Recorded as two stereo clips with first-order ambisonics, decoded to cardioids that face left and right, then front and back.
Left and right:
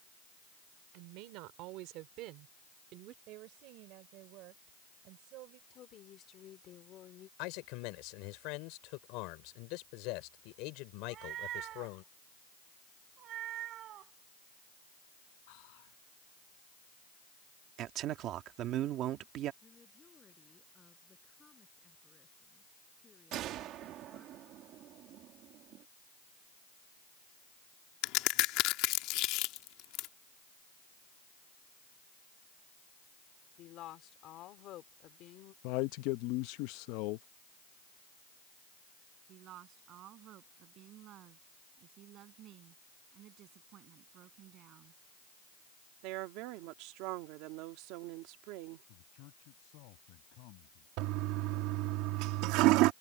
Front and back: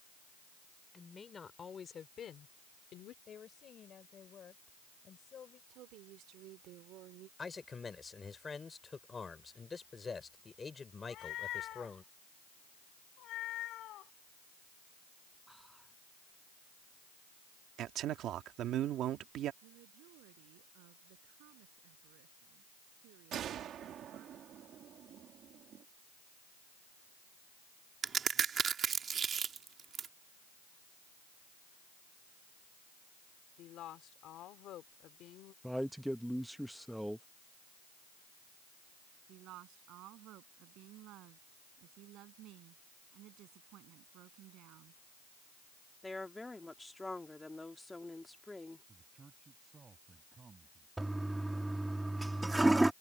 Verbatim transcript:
and may not always have been, in which they were singing as they worked, and Sylvie Toby used to read the Aurora Music. Isaac Comenius and his friends took arms and dispossessed the aged Michael of his throne. At ten o'clock, the moon won't be up. The majority of the comic apparitions, period. He lost all hope of being. Try to get loose yourself. He lost all hope of being loved as he loved me, and the disappointment broke him down. They are very much stronger than those sown in spring. So the church itself had come to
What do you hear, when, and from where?
0.9 s a woman speaking: 75° right; by 3.2 s 50° right
3.3 s a woman speaking: 60° right
5.7 s a woman speaking: 140° left
7.4 s a man speaking: 75° left
11.0 s a cat meowing: 45° right
15.5 s whispering: 90° left
17.8 s a man speaking: 135° right
19.6 s a woman speaking: 165° left
23.3 s a gunshot: 130° right
28.0 s a crack: 115° left
33.6 s a woman speaking: 45° left
35.6 s a man speaking: 90° left
39.3 s a woman speaking: 140° right
46.0 s a woman speaking: 80° right
48.9 s a man speaking: 105° left
51.0 s a toilet flushing: 95° right